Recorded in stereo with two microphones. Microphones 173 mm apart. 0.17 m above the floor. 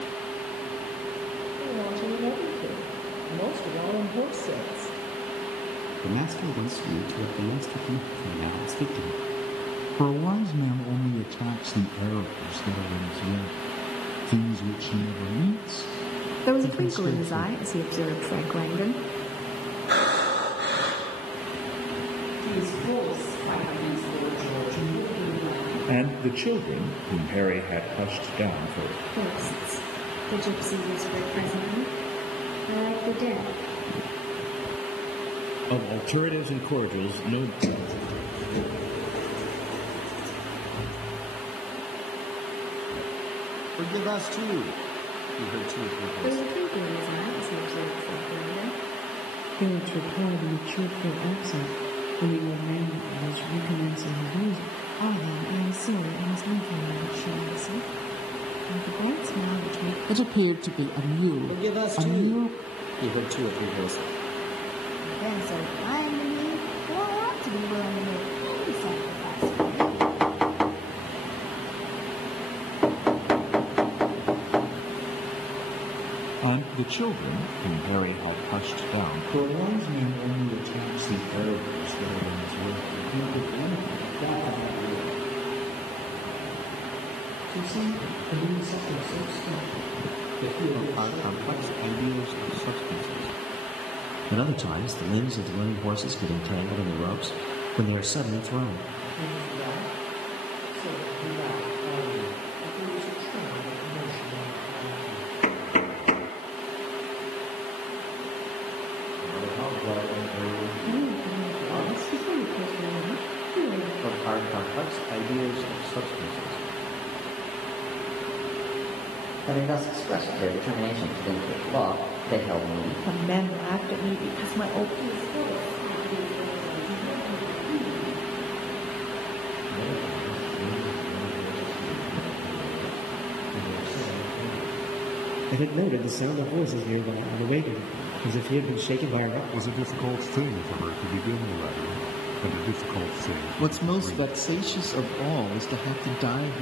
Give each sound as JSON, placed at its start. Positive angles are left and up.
{"t": 1.6, "sound": "a woman speaking", "side_deg": -35, "distance_m": 6.0}
{"t": 6.0, "sound": "a man speaking", "side_deg": -45, "distance_m": 2.0}
{"t": 10.0, "sound": "a man speaking", "side_deg": 30, "distance_m": 1.4}
{"t": 16.5, "sound": "a woman speaking", "side_deg": 15, "distance_m": 1.8}
{"t": 19.9, "sound": "breathing", "side_deg": -85, "distance_m": 5.5}
{"t": 22.4, "sound": "a woman speaking", "side_deg": 80, "distance_m": 9.5}
{"t": 25.9, "sound": "a man speaking", "side_deg": -55, "distance_m": 3.0}
{"t": 29.1, "sound": "a woman speaking", "side_deg": -65, "distance_m": 3.5}
{"t": 35.7, "sound": "a man speaking", "side_deg": 45, "distance_m": 1.7}
{"t": 37.6, "sound": "a sliding door", "side_deg": 70, "distance_m": 1.7}
{"t": 43.8, "sound": "a man speaking", "side_deg": -25, "distance_m": 1.6}
{"t": 46.2, "sound": "a woman speaking", "side_deg": 60, "distance_m": 2.5}
{"t": 49.6, "sound": "a woman speaking", "side_deg": 50, "distance_m": 3.0}
{"t": 55.0, "sound": "a woman speaking", "side_deg": 40, "distance_m": 2.0}
{"t": 60.1, "sound": "a woman speaking", "side_deg": -25, "distance_m": 1.1}
{"t": 61.5, "sound": "a man speaking", "side_deg": -35, "distance_m": 3.0}
{"t": 65.0, "sound": "a woman speaking", "side_deg": 20, "distance_m": 1.5}
{"t": 69.4, "sound": "knocking", "side_deg": 0, "distance_m": 0.8}
{"t": 76.4, "sound": "a man speaking", "side_deg": 35, "distance_m": 1.3}
{"t": 79.3, "sound": "a man speaking", "side_deg": -45, "distance_m": 4.5}
{"t": 82.9, "sound": "a man speaking", "side_deg": 75, "distance_m": 5.5}
{"t": 87.5, "sound": "a man speaking", "side_deg": -75, "distance_m": 6.0}
{"t": 90.7, "sound": "a man speaking", "side_deg": -35, "distance_m": 1.6}
{"t": 94.3, "sound": "a man speaking", "side_deg": -30, "distance_m": 2.0}
{"t": 99.0, "sound": "a man speaking", "side_deg": -30, "distance_m": 7.5}
{"t": 105.4, "sound": "knocking", "side_deg": 45, "distance_m": 1.3}
{"t": 109.2, "sound": "a man speaking", "side_deg": -10, "distance_m": 7.0}
{"t": 110.8, "sound": "a woman speaking", "side_deg": -50, "distance_m": 3.5}
{"t": 114.0, "sound": "a man speaking", "side_deg": 0, "distance_m": 6.0}
{"t": 119.5, "sound": "a man speaking", "side_deg": 5, "distance_m": 6.5}
{"t": 123.1, "sound": "a woman speaking", "side_deg": 10, "distance_m": 4.0}
{"t": 125.0, "sound": "a woman speaking", "side_deg": -70, "distance_m": 6.0}
{"t": 129.7, "sound": "a man speaking", "side_deg": 75, "distance_m": 6.5}
{"t": 135.5, "sound": "a man speaking", "side_deg": -45, "distance_m": 3.0}
{"t": 139.5, "sound": "a man speaking", "side_deg": -20, "distance_m": 1.0}
{"t": 143.6, "sound": "a man speaking", "side_deg": 30, "distance_m": 1.4}